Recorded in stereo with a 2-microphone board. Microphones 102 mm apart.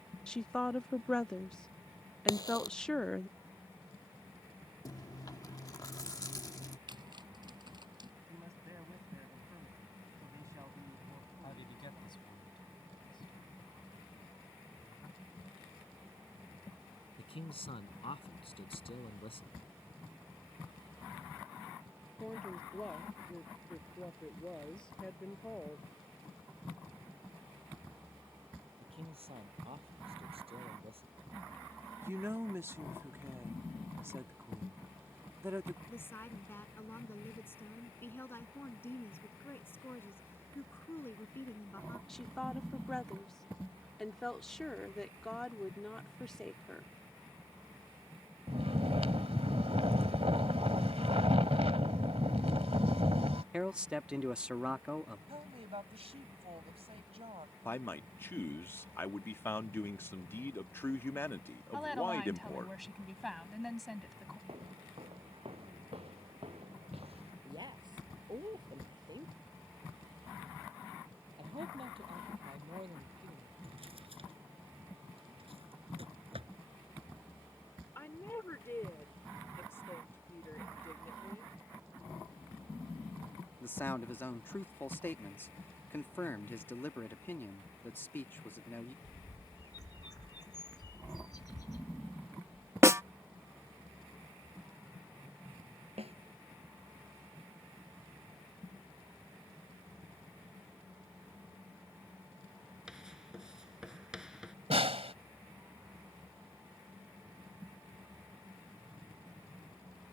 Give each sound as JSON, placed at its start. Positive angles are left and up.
{"t": 0.3, "sound": "a woman speaking", "side_deg": 10}
{"t": 2.3, "sound": "a crack", "side_deg": 40}
{"t": 4.8, "sound": "chewing", "side_deg": 35}
{"t": 6.9, "sound": "typing on a keyboard", "side_deg": -45}
{"t": 8.3, "sound": "a man speaking", "side_deg": -30}
{"t": 11.4, "sound": "a man speaking", "side_deg": 50}
{"t": 17.2, "sound": "a man speaking", "side_deg": 65}
{"t": 22.2, "sound": "a woman speaking", "side_deg": 10}
{"t": 28.8, "sound": "a man speaking", "side_deg": -70}
{"t": 32.0, "sound": "a woman speaking", "side_deg": -25}
{"t": 35.9, "sound": "a woman speaking", "side_deg": 20}
{"t": 42.1, "sound": "a woman speaking", "side_deg": 5}
{"t": 48.5, "sound": "snoring", "side_deg": -75}
{"t": 53.5, "sound": "a man speaking", "side_deg": -10}
{"t": 55.3, "sound": "a woman speaking", "side_deg": -75}
{"t": 57.6, "sound": "a man speaking", "side_deg": 20}
{"t": 61.7, "sound": "a woman speaking", "side_deg": 0}
{"t": 64.5, "sound": "footsteps", "side_deg": -70}
{"t": 67.5, "sound": "a woman speaking", "side_deg": -45}
{"t": 71.4, "sound": "a man speaking", "side_deg": -65}
{"t": 73.6, "sound": "a drawer", "side_deg": -65}
{"t": 78.0, "sound": "a woman speaking", "side_deg": 25}
{"t": 83.6, "sound": "a man speaking", "side_deg": 20}
{"t": 89.0, "sound": "a bird", "side_deg": 40}
{"t": 92.8, "sound": "a snare drum", "side_deg": -25}
{"t": 96.0, "sound": "a snare drum", "side_deg": -90}
{"t": 102.9, "sound": "writing", "side_deg": -5}
{"t": 104.7, "sound": "a snare drum", "side_deg": -75}